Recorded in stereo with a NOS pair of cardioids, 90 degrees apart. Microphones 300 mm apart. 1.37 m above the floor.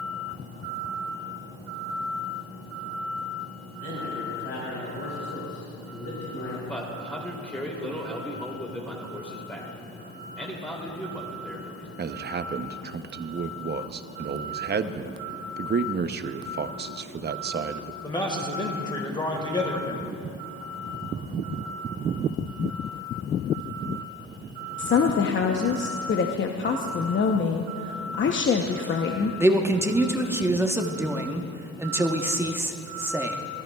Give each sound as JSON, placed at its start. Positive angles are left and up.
{"t": 3.8, "sound": "a man speaking", "azimuth_deg": 55, "distance_m": 4.5}
{"t": 6.7, "sound": "a man speaking", "azimuth_deg": 5, "distance_m": 3.0}
{"t": 12.0, "sound": "a man speaking", "azimuth_deg": -35, "distance_m": 0.6}
{"t": 18.0, "sound": "a man speaking", "azimuth_deg": 15, "distance_m": 1.7}
{"t": 24.8, "sound": "a woman speaking", "azimuth_deg": 40, "distance_m": 0.8}
{"t": 29.4, "sound": "a man speaking", "azimuth_deg": -10, "distance_m": 1.0}